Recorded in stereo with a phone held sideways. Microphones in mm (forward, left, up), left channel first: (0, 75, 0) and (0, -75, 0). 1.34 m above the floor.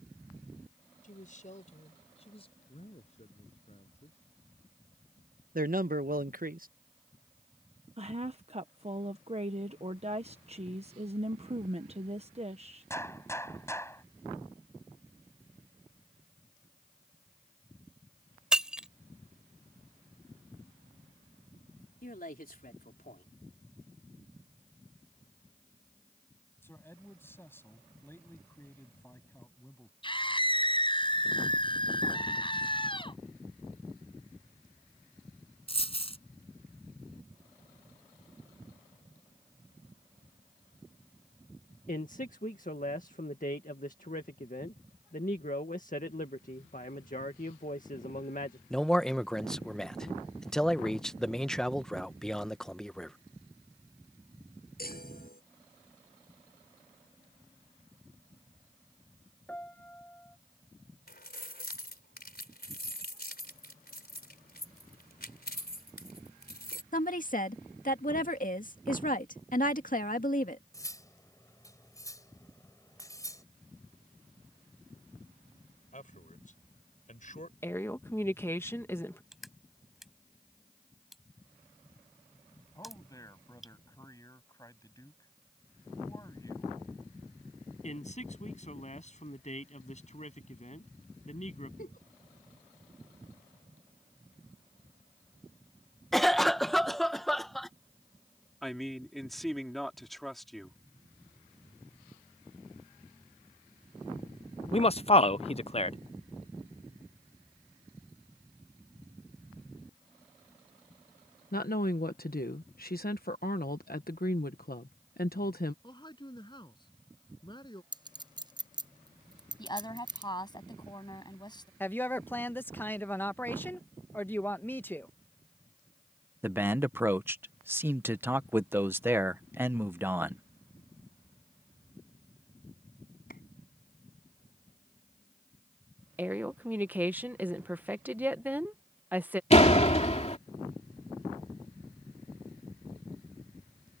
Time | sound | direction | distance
1.0 | a woman speaking | 60° left (ahead or behind) | ?
2.7 | a man speaking | 45° left (ahead or behind) | ?
5.5 | a man speaking | 65° right (ahead or behind) | ?
8.0 | a woman speaking | 45° right (ahead or behind) | ?
12.9 | a gunshot | 15° left (ahead or behind) | ?
18.5 | breaking glass | 5° right (ahead or behind) | ?
22.0 | a man speaking | 65° left (ahead or behind) | ?
26.6 | a man speaking | 15° left (ahead or behind) | ?
30.0 | a scream | 30° left (ahead or behind) | ?
35.7 | a dropped coin | 40° left (ahead or behind) | ?
41.9 | a man speaking | 60° left (ahead or behind) | ?
48.7 | a man speaking | 5° left (ahead or behind) | ?
54.8 | a chime | 75° left (ahead or behind) | ?
59.5 | a piano | 10° left (ahead or behind) | ?
61.1 | keys jangling | 80° left | ?
66.9 | a woman speaking | 60° left (ahead or behind) | ?
70.7 | cutlery clinking | 20° left (ahead or behind) | ?
75.9 | a man speaking | 55° left (ahead or behind) | ?
77.6 | a woman speaking | 15° left (ahead or behind) | ?
79.3 | crushing | centre (ahead or behind) | ?
82.8 | a man speaking | 20° left (ahead or behind) | ?
87.8 | a man speaking | 50° left (ahead or behind) | ?
91.8 | a giggle | 60° left (ahead or behind) | ?
96.1 | a cough | centre (ahead or behind) | ?
98.6 | a man speaking | centre (ahead or behind) | ?
104.7 | a man speaking | 40° left (ahead or behind) | ?
111.5 | a woman speaking | 75° left (ahead or behind) | ?
115.8 | a man speaking | 30° left (ahead or behind) | ?
117.9 | a clink | 25° right (ahead or behind) | ?
119.6 | a woman speaking | 25° left (ahead or behind) | ?
121.8 | a woman speaking | 10° left (ahead or behind) | ?
126.4 | a man speaking | 15° right (ahead or behind) | ?
133.3 | a clap | 70° left (ahead or behind) | ?
136.2 | a woman speaking | 10° right (ahead or behind) | ?
139.5 | a door slam | 45° left (ahead or behind) | ?